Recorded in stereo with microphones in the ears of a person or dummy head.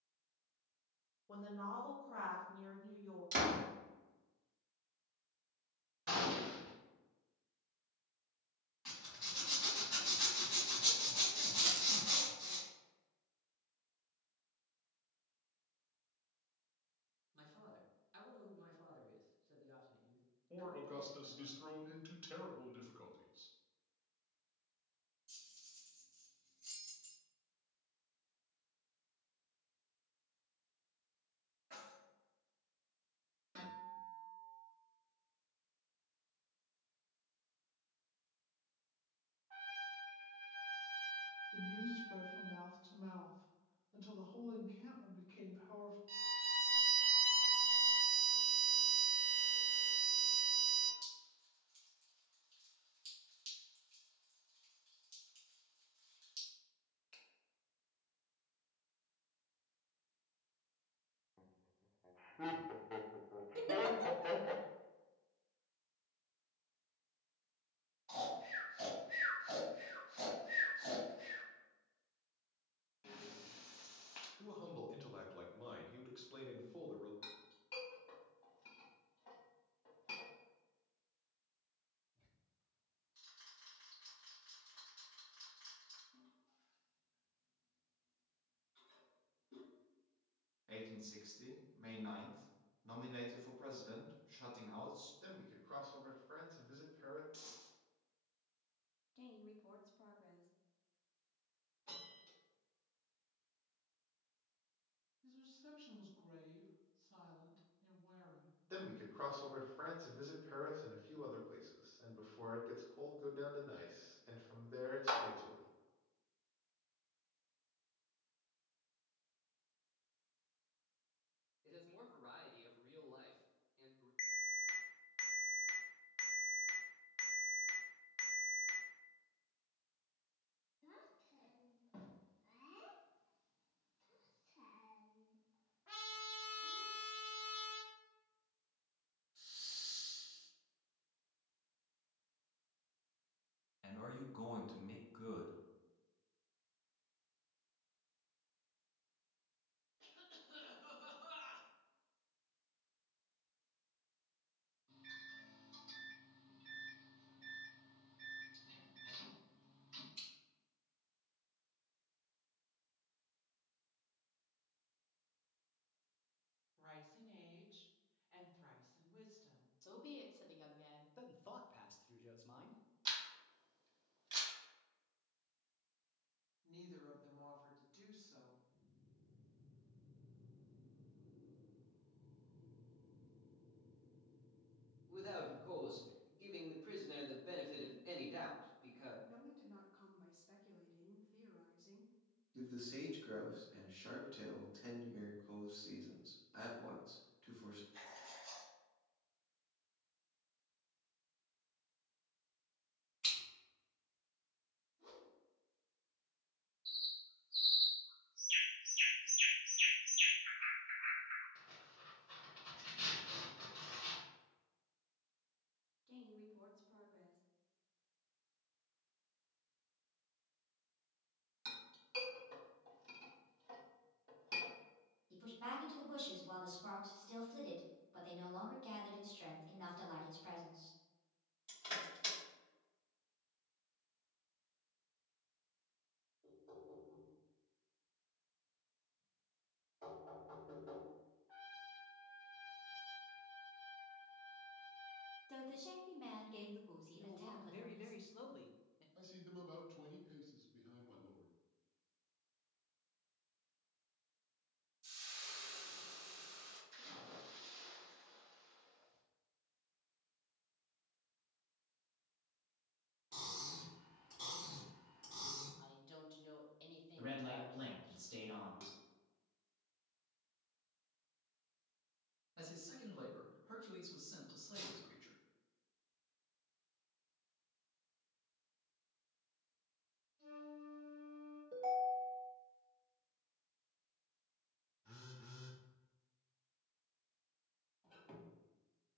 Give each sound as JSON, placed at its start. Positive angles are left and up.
{"t": 1.3, "sound": "a woman speaking", "side_deg": 25, "distance_m": 0.6}
{"t": 3.3, "sound": "a door slam", "side_deg": -45, "distance_m": 0.8}
{"t": 6.1, "sound": "a gunshot", "side_deg": -45, "distance_m": 1.6}
{"t": 8.8, "sound": "a zipper", "side_deg": 0, "distance_m": 1.4}
{"t": 11.6, "sound": "a rattle", "side_deg": -70, "distance_m": 0.6}
{"t": 17.3, "sound": "a man speaking", "side_deg": -55, "distance_m": 1.1}
{"t": 20.5, "sound": "a man speaking", "side_deg": -15, "distance_m": 0.7}
{"t": 25.3, "sound": "keys jangling", "side_deg": -45, "distance_m": 1.0}
{"t": 31.7, "sound": "keys jangling", "side_deg": -45, "distance_m": 1.1}
{"t": 33.5, "sound": "a guitar", "side_deg": -45, "distance_m": 1.1}
{"t": 39.5, "sound": "a trumpet", "side_deg": -35, "distance_m": 0.6}
{"t": 41.5, "sound": "a woman speaking", "side_deg": -35, "distance_m": 1.7}
{"t": 46.1, "sound": "a violin", "side_deg": -35, "distance_m": 1.1}
{"t": 51.0, "sound": "dripping", "side_deg": -60, "distance_m": 1.4}
{"t": 57.1, "sound": "a finger snap", "side_deg": 10, "distance_m": 0.8}
{"t": 61.4, "sound": "laughter", "side_deg": 0, "distance_m": 0.6}
{"t": 63.5, "sound": "a giggle", "side_deg": -55, "distance_m": 0.6}
{"t": 68.1, "sound": "snoring", "side_deg": -35, "distance_m": 1.8}
{"t": 73.0, "sound": "breathing", "side_deg": 45, "distance_m": 0.7}
{"t": 74.4, "sound": "a man speaking", "side_deg": 5, "distance_m": 0.8}
{"t": 77.2, "sound": "a clink", "side_deg": 20, "distance_m": 0.9}
{"t": 82.2, "sound": "ticking", "side_deg": -30, "distance_m": 1.5}
{"t": 86.1, "sound": "a toilet flushing", "side_deg": -10, "distance_m": 1.7}
{"t": 90.7, "sound": "a man speaking", "side_deg": -70, "distance_m": 1.2}
{"t": 95.2, "sound": "a man speaking", "side_deg": -65, "distance_m": 1.2}
{"t": 97.3, "sound": "a dropped coin", "side_deg": -10, "distance_m": 2.0}
{"t": 99.2, "sound": "a woman speaking", "side_deg": 50, "distance_m": 0.6}
{"t": 101.9, "sound": "a bell", "side_deg": -20, "distance_m": 1.5}
{"t": 105.2, "sound": "a woman speaking", "side_deg": -75, "distance_m": 1.2}
{"t": 108.7, "sound": "a man speaking", "side_deg": -20, "distance_m": 0.9}
{"t": 115.1, "sound": "a clap", "side_deg": -65, "distance_m": 0.7}
{"t": 121.6, "sound": "a man speaking", "side_deg": -15, "distance_m": 1.4}
{"t": 124.2, "sound": "an alarm", "side_deg": 60, "distance_m": 0.7}
{"t": 130.8, "sound": "a child speaking", "side_deg": -5, "distance_m": 1.5}
{"t": 135.9, "sound": "a trumpet", "side_deg": -15, "distance_m": 0.6}
{"t": 139.3, "sound": "a hiss", "side_deg": -5, "distance_m": 1.4}
{"t": 143.8, "sound": "a man speaking", "side_deg": 60, "distance_m": 0.8}
{"t": 150.0, "sound": "a cough", "side_deg": -55, "distance_m": 1.2}
{"t": 154.9, "sound": "a microwave", "side_deg": -60, "distance_m": 1.3}
{"t": 160.2, "sound": "scissors", "side_deg": -60, "distance_m": 1.5}
{"t": 166.8, "sound": "a woman speaking", "side_deg": -15, "distance_m": 1.9}
{"t": 169.8, "sound": "a woman speaking", "side_deg": 30, "distance_m": 0.7}
{"t": 171.2, "sound": "a man speaking", "side_deg": 20, "distance_m": 0.5}
{"t": 173.1, "sound": "a camera shutter", "side_deg": -30, "distance_m": 0.6}
{"t": 176.6, "sound": "a woman speaking", "side_deg": -50, "distance_m": 1.1}
{"t": 178.7, "sound": "breathing", "side_deg": -45, "distance_m": 1.9}
{"t": 185.1, "sound": "a man speaking", "side_deg": -25, "distance_m": 1.3}
{"t": 189.3, "sound": "a woman speaking", "side_deg": 0, "distance_m": 0.6}
{"t": 192.5, "sound": "a man speaking", "side_deg": -45, "distance_m": 0.8}
{"t": 197.9, "sound": "writing", "side_deg": -70, "distance_m": 1.1}
{"t": 203.2, "sound": "scissors", "side_deg": -5, "distance_m": 1.8}
{"t": 205.0, "sound": "a whoosh", "side_deg": -50, "distance_m": 1.1}
{"t": 206.8, "sound": "a bird", "side_deg": -40, "distance_m": 1.7}
{"t": 211.6, "sound": "tearing paper", "side_deg": -10, "distance_m": 1.4}
{"t": 216.1, "sound": "a woman speaking", "side_deg": -60, "distance_m": 1.2}
{"t": 221.7, "sound": "a clink", "side_deg": -55, "distance_m": 0.8}
{"t": 225.3, "sound": "a woman speaking", "side_deg": -45, "distance_m": 1.8}
{"t": 231.7, "sound": "crushing", "side_deg": -25, "distance_m": 1.5}
{"t": 236.4, "sound": "knocking", "side_deg": -40, "distance_m": 1.1}
{"t": 241.5, "sound": "a trumpet", "side_deg": -5, "distance_m": 1.5}
{"t": 245.5, "sound": "a woman speaking", "side_deg": 0, "distance_m": 0.5}
{"t": 247.2, "sound": "a man speaking", "side_deg": 40, "distance_m": 0.5}
{"t": 249.2, "sound": "a man speaking", "side_deg": -25, "distance_m": 0.9}
{"t": 255.0, "sound": "frying", "side_deg": -75, "distance_m": 0.8}
{"t": 256.9, "sound": "a splash", "side_deg": -60, "distance_m": 0.6}
{"t": 263.3, "sound": "cutlery clinking", "side_deg": -35, "distance_m": 1.7}
{"t": 265.8, "sound": "a woman speaking", "side_deg": 30, "distance_m": 0.7}
{"t": 267.2, "sound": "a man speaking", "side_deg": -65, "distance_m": 1.1}
{"t": 268.8, "sound": "dishes clattering", "side_deg": -15, "distance_m": 0.7}
{"t": 272.6, "sound": "a man speaking", "side_deg": -55, "distance_m": 1.5}
{"t": 274.7, "sound": "tearing paper", "side_deg": -40, "distance_m": 0.9}
{"t": 280.4, "sound": "a flute", "side_deg": -50, "distance_m": 1.9}
{"t": 281.7, "sound": "a ringtone", "side_deg": -50, "distance_m": 0.6}
{"t": 285.0, "sound": "a phone buzzing", "side_deg": -20, "distance_m": 1.8}
{"t": 288.0, "sound": "a squeak", "side_deg": -5, "distance_m": 0.9}